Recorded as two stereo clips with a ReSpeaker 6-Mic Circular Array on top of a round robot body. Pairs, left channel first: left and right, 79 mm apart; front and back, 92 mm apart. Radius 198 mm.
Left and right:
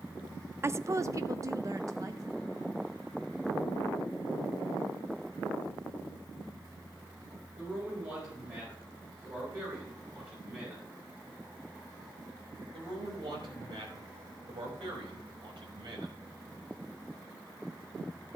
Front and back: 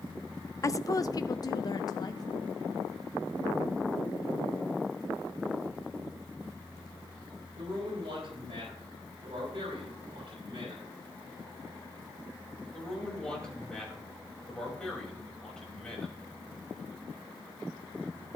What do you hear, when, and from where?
0.6 s a woman speaking: 45° right, 0.5 m
7.6 s a man speaking: 155° right, 7.5 m
12.7 s a man speaking: 80° right, 5.5 m